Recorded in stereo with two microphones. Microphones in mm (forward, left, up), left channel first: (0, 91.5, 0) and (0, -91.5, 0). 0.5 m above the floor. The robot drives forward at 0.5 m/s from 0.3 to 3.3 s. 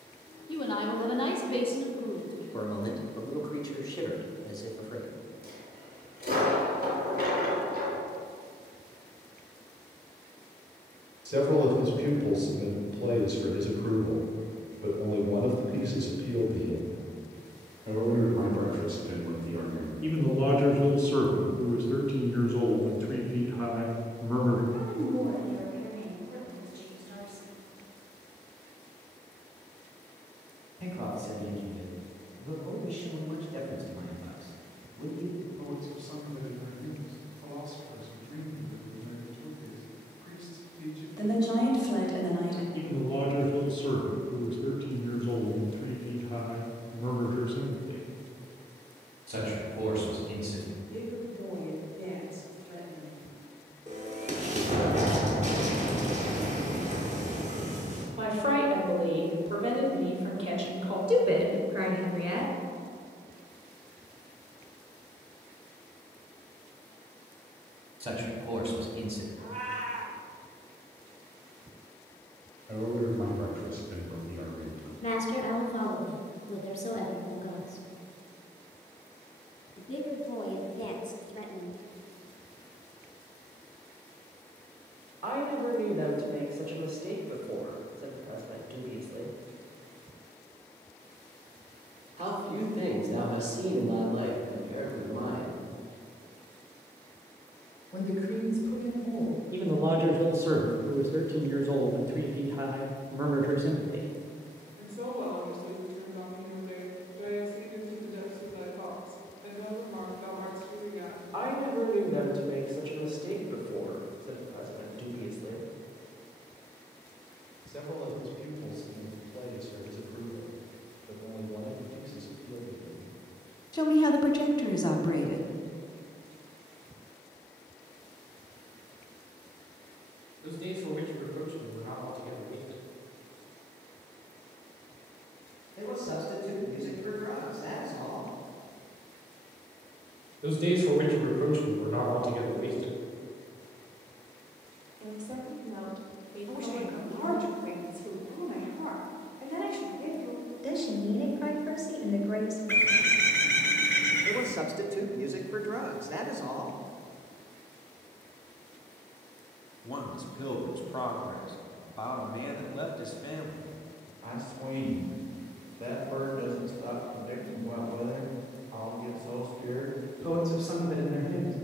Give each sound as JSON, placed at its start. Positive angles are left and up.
{"t": 0.5, "sound": "a woman speaking", "side_deg": 25, "distance_m": 1.0}
{"t": 2.5, "sound": "a man speaking", "side_deg": 20, "distance_m": 0.8}
{"t": 5.4, "sound": "a dropped coin", "side_deg": -60, "distance_m": 2.0}
{"t": 11.2, "sound": "a man speaking", "side_deg": -65, "distance_m": 1.8}
{"t": 17.9, "sound": "a man speaking", "side_deg": -30, "distance_m": 2.0}
{"t": 20.0, "sound": "a man speaking", "side_deg": -5, "distance_m": 1.3}
{"t": 24.7, "sound": "a woman speaking", "side_deg": -65, "distance_m": 2.5}
{"t": 30.8, "sound": "a man speaking", "side_deg": -40, "distance_m": 1.8}
{"t": 35.5, "sound": "a man speaking", "side_deg": -45, "distance_m": 2.0}
{"t": 41.2, "sound": "a woman speaking", "side_deg": 20, "distance_m": 2.0}
{"t": 42.7, "sound": "a man speaking", "side_deg": 25, "distance_m": 1.4}
{"t": 49.3, "sound": "a man speaking", "side_deg": -60, "distance_m": 2.5}
{"t": 50.7, "sound": "a woman speaking", "side_deg": 15, "distance_m": 2.0}
{"t": 53.9, "sound": "an explosion", "side_deg": -40, "distance_m": 1.1}
{"t": 58.2, "sound": "a woman speaking", "side_deg": -35, "distance_m": 1.5}
{"t": 61.1, "sound": "a woman speaking", "side_deg": -25, "distance_m": 1.5}
{"t": 68.0, "sound": "a man speaking", "side_deg": -30, "distance_m": 1.4}
{"t": 69.4, "sound": "a cat meowing", "side_deg": -40, "distance_m": 1.0}
{"t": 72.7, "sound": "a man speaking", "side_deg": -55, "distance_m": 2.0}
{"t": 75.0, "sound": "a woman speaking", "side_deg": 40, "distance_m": 1.1}
{"t": 79.8, "sound": "a woman speaking", "side_deg": 25, "distance_m": 0.7}
{"t": 85.2, "sound": "a woman speaking", "side_deg": -55, "distance_m": 1.6}
{"t": 92.2, "sound": "a man speaking", "side_deg": -40, "distance_m": 1.7}
{"t": 97.9, "sound": "a woman speaking", "side_deg": 15, "distance_m": 1.7}
{"t": 99.5, "sound": "a man speaking", "side_deg": -15, "distance_m": 0.6}
{"t": 104.8, "sound": "a woman speaking", "side_deg": -50, "distance_m": 1.8}
{"t": 111.3, "sound": "a woman speaking", "side_deg": -25, "distance_m": 1.5}
{"t": 117.7, "sound": "a man speaking", "side_deg": 5, "distance_m": 2.0}
{"t": 123.7, "sound": "a woman speaking", "side_deg": 20, "distance_m": 0.7}
{"t": 130.4, "sound": "a man speaking", "side_deg": -70, "distance_m": 2.0}
{"t": 135.8, "sound": "a man speaking", "side_deg": 15, "distance_m": 1.8}
{"t": 140.4, "sound": "a man speaking", "side_deg": -60, "distance_m": 1.8}
{"t": 145.0, "sound": "a woman speaking", "side_deg": -20, "distance_m": 1.1}
{"t": 146.5, "sound": "a woman speaking", "side_deg": -45, "distance_m": 1.6}
{"t": 150.6, "sound": "a woman speaking", "side_deg": 0, "distance_m": 1.8}
{"t": 152.7, "sound": "a bird", "side_deg": 10, "distance_m": 0.6}
{"t": 154.2, "sound": "a man speaking", "side_deg": -15, "distance_m": 0.6}
{"t": 159.8, "sound": "a man speaking", "side_deg": 25, "distance_m": 0.7}
{"t": 164.2, "sound": "a man speaking", "side_deg": -50, "distance_m": 1.7}
{"t": 170.2, "sound": "a man speaking", "side_deg": -5, "distance_m": 1.1}